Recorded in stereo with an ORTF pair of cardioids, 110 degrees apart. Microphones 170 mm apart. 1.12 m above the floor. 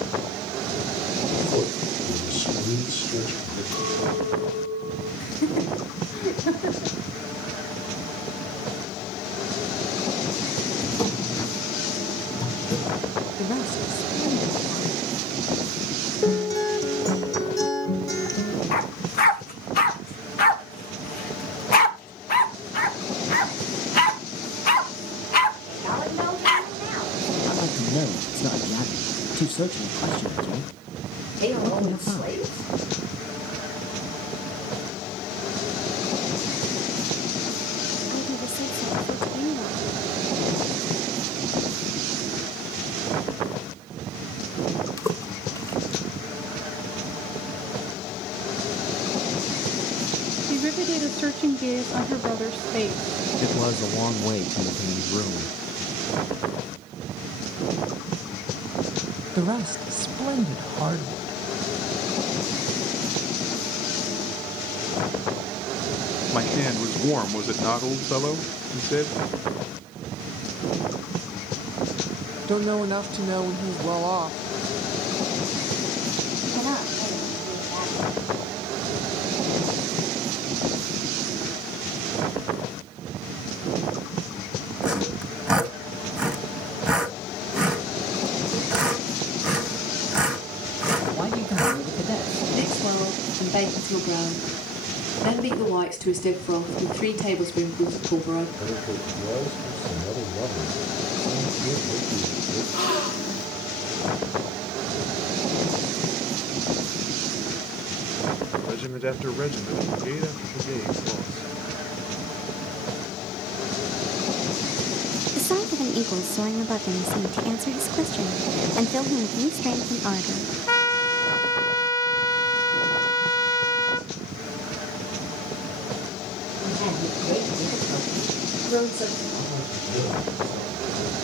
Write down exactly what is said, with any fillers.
Foot is a smooth stretch of the rest is No, it's not a jacket. Too searching a question, Joe. They are Roman slaves? Maybe the seats are fit England. She riveted a searching gaze on her brother's face. It was a long way to the king's room. The rest is splendid hardwood. My hand was warm, was it not, old fellow? He said. Don't know enough to know when he's well off. You cannot pay him bake until brown. Then beat the whites to a stiff froth with three tablespoonfuls of pulverized. Regiment after regiment, brigade after brigade, boss. The sight of an eagle soaring above him seemed to answer his question and fill him with new strength and ardor. Great difficulty, grown such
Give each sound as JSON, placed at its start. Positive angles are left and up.
{"t": 1.2, "sound": "a man speaking", "azimuth_deg": 50, "distance_m": 6.0}
{"t": 3.7, "sound": "a clink", "azimuth_deg": 55, "distance_m": 9.0}
{"t": 5.2, "sound": "laughter", "azimuth_deg": 60, "distance_m": 1.9}
{"t": 10.8, "sound": "a drawer", "azimuth_deg": 20, "distance_m": 0.6}
{"t": 13.4, "sound": "a woman speaking", "azimuth_deg": 45, "distance_m": 1.6}
{"t": 16.2, "sound": "a guitar", "azimuth_deg": 20, "distance_m": 2.0}
{"t": 18.7, "sound": "a dog barking", "azimuth_deg": 65, "distance_m": 1.5}
{"t": 25.7, "sound": "a woman speaking", "azimuth_deg": 45, "distance_m": 6.5}
{"t": 27.5, "sound": "a man speaking", "azimuth_deg": 30, "distance_m": 1.3}
{"t": 31.4, "sound": "a man speaking", "azimuth_deg": 55, "distance_m": 5.0}
{"t": 38.1, "sound": "a woman speaking", "azimuth_deg": 55, "distance_m": 2.0}
{"t": 45.0, "sound": "a splash", "azimuth_deg": 15, "distance_m": 2.5}
{"t": 50.5, "sound": "a woman speaking", "azimuth_deg": 0, "distance_m": 0.9}
{"t": 53.4, "sound": "a man speaking", "azimuth_deg": 35, "distance_m": 0.6}
{"t": 59.4, "sound": "a woman speaking", "azimuth_deg": -30, "distance_m": 0.9}
{"t": 66.3, "sound": "a man speaking", "azimuth_deg": 10, "distance_m": 1.0}
{"t": 72.5, "sound": "a woman speaking", "azimuth_deg": -30, "distance_m": 0.5}
{"t": 76.5, "sound": "a woman speaking", "azimuth_deg": 50, "distance_m": 8.5}
{"t": 84.8, "sound": "sawing", "azimuth_deg": -5, "distance_m": 1.6}
{"t": 91.1, "sound": "a man speaking", "azimuth_deg": 10, "distance_m": 2.0}
{"t": 92.5, "sound": "a woman speaking", "azimuth_deg": 50, "distance_m": 9.0}
{"t": 98.6, "sound": "a man speaking", "azimuth_deg": 10, "distance_m": 6.0}
{"t": 102.7, "sound": "a gasp", "azimuth_deg": 65, "distance_m": 1.8}
{"t": 108.6, "sound": "a man speaking", "azimuth_deg": 5, "distance_m": 1.3}
{"t": 115.4, "sound": "a woman speaking", "azimuth_deg": 0, "distance_m": 0.9}
{"t": 120.7, "sound": "a trumpet", "azimuth_deg": 20, "distance_m": 0.5}
{"t": 126.6, "sound": "a woman speaking", "azimuth_deg": 65, "distance_m": 5.5}
{"t": 129.3, "sound": "a man speaking", "azimuth_deg": 70, "distance_m": 4.5}